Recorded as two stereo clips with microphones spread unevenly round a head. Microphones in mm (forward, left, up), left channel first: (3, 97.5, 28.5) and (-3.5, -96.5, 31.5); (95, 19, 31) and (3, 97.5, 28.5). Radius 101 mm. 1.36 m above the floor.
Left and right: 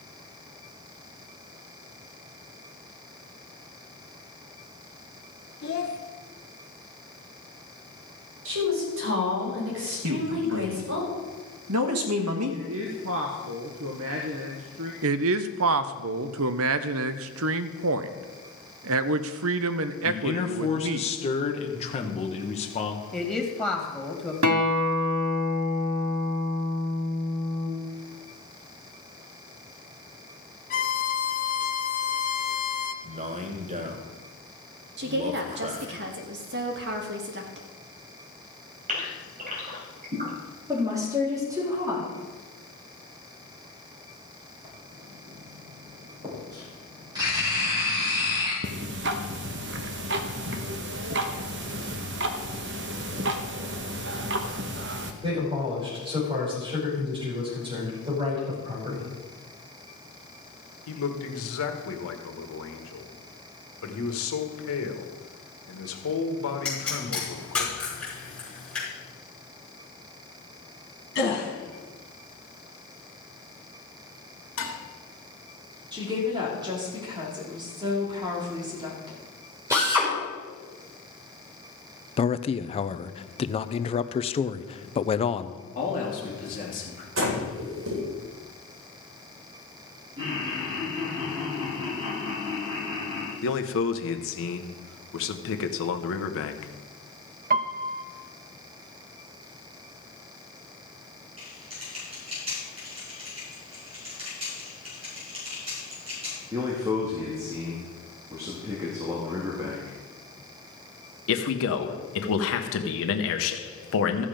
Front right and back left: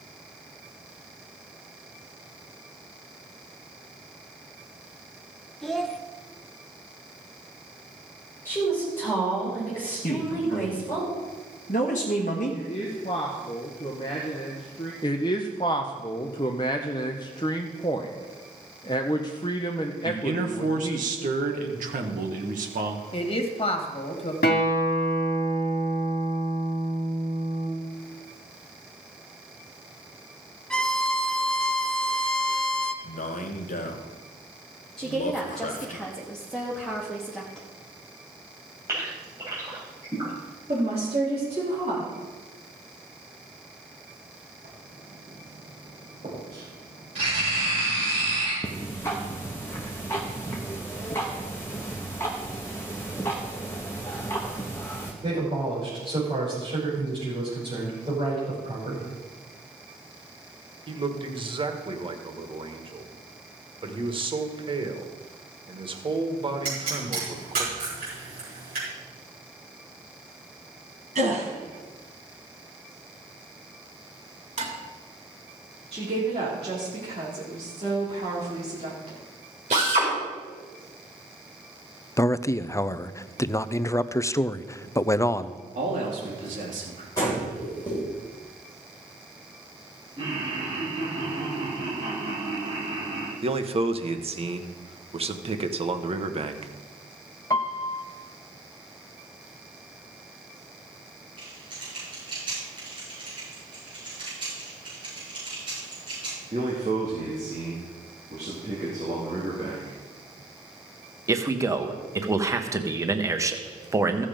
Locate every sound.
5.6 s a child speaking: 45° left, 1.4 m
8.4 s a woman speaking: 120° right, 4.5 m
10.0 s a man speaking: 90° right, 1.5 m
12.5 s a man speaking: 100° right, 1.2 m
15.0 s a man speaking: 110° right, 0.6 m
20.0 s a man speaking: 145° left, 1.5 m
23.1 s a man speaking: 5° left, 1.6 m
24.4 s a guitar: 80° right, 2.5 m
30.7 s a violin: 40° left, 0.6 m
33.0 s a man speaking: 35° right, 1.4 m
35.0 s a woman speaking: 130° right, 1.7 m
38.9 s a gasp: 145° right, 3.5 m
40.7 s a woman speaking: 165° right, 3.5 m
44.6 s writing: 160° right, 6.5 m
48.6 s ticking: 115° right, 0.8 m
55.2 s a man speaking: 155° right, 6 m
60.9 s a man speaking: 95° left, 1.7 m
66.7 s a pop: 175° left, 5.5 m
71.2 s a gasp: 125° left, 3.5 m
74.6 s dishes clattering: 115° left, 2.5 m
75.9 s a woman speaking: 160° right, 2.5 m
79.7 s a drill: 170° right, 4.5 m
82.2 s a man speaking: 30° left, 0.5 m
85.8 s a man speaking: 140° left, 2.5 m
87.2 s breathing: 115° right, 3 m
90.2 s laughter: 155° right, 3.5 m
93.4 s a man speaking: 100° left, 1.1 m
97.5 s a piano: 100° right, 0.6 m
101.4 s typing on a keyboard: 150° right, 7 m
106.5 s a man speaking: 165° right, 1.9 m
111.3 s a man speaking: 75° left, 1.0 m